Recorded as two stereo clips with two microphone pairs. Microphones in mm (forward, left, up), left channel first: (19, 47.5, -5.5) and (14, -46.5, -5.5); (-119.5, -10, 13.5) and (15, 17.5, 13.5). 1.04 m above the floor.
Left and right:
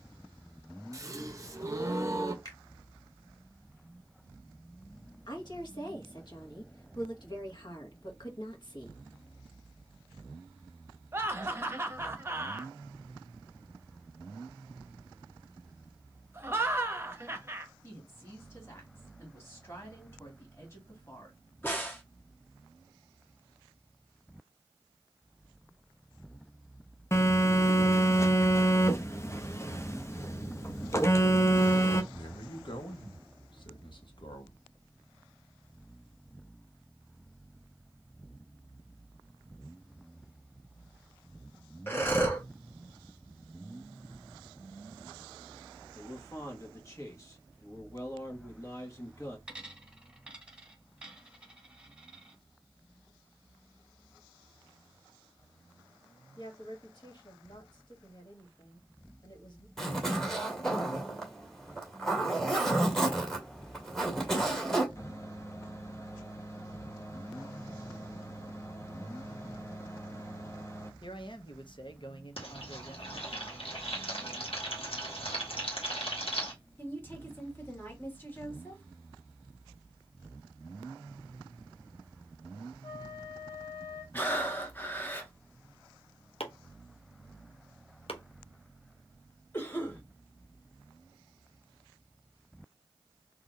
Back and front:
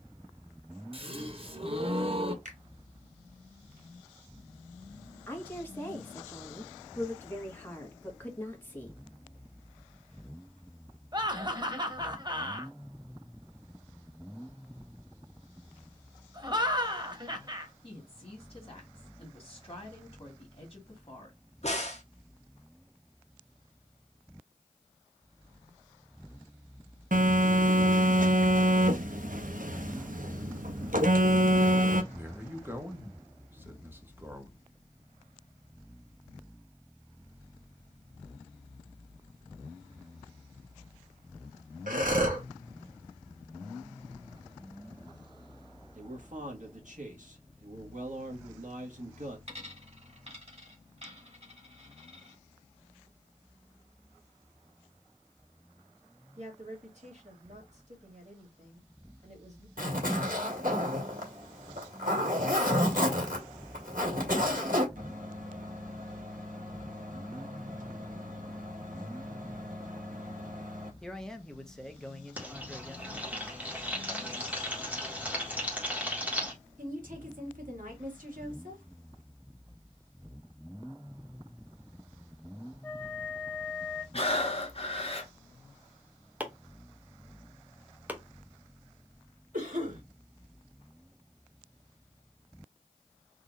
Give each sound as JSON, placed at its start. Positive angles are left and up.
{"t": 0.9, "sound": "a gasp", "azimuth_deg": -40, "distance_m": 0.7}
{"t": 2.5, "sound": "a finger snap", "azimuth_deg": 35, "distance_m": 2.5}
{"t": 5.3, "sound": "a woman speaking", "azimuth_deg": 120, "distance_m": 1.5}
{"t": 11.1, "sound": "laughter", "azimuth_deg": -40, "distance_m": 1.0}
{"t": 17.8, "sound": "a woman speaking", "azimuth_deg": 145, "distance_m": 1.9}
{"t": 21.6, "sound": "a crack", "azimuth_deg": 155, "distance_m": 1.3}
{"t": 27.1, "sound": "a phone buzzing", "azimuth_deg": 25, "distance_m": 0.6}
{"t": 32.1, "sound": "a man speaking", "azimuth_deg": 85, "distance_m": 1.2}
{"t": 41.9, "sound": "breathing", "azimuth_deg": 20, "distance_m": 1.3}
{"t": 46.0, "sound": "a man speaking", "azimuth_deg": 30, "distance_m": 1.6}
{"t": 49.5, "sound": "a dropped coin", "azimuth_deg": -15, "distance_m": 1.5}
{"t": 56.4, "sound": "a woman speaking", "azimuth_deg": 45, "distance_m": 2.0}
{"t": 59.8, "sound": "a zipper", "azimuth_deg": 0, "distance_m": 1.8}
{"t": 65.0, "sound": "a microwave", "azimuth_deg": 25, "distance_m": 0.9}
{"t": 71.0, "sound": "a man speaking", "azimuth_deg": 110, "distance_m": 0.9}
{"t": 72.4, "sound": "frying", "azimuth_deg": 95, "distance_m": 1.7}
{"t": 76.8, "sound": "a woman speaking", "azimuth_deg": 20, "distance_m": 1.9}
{"t": 82.8, "sound": "a flute", "azimuth_deg": 120, "distance_m": 2.0}
{"t": 84.1, "sound": "breathing", "azimuth_deg": 155, "distance_m": 1.0}
{"t": 86.4, "sound": "chopping", "azimuth_deg": 95, "distance_m": 0.9}
{"t": 89.5, "sound": "a cough", "azimuth_deg": 20, "distance_m": 2.0}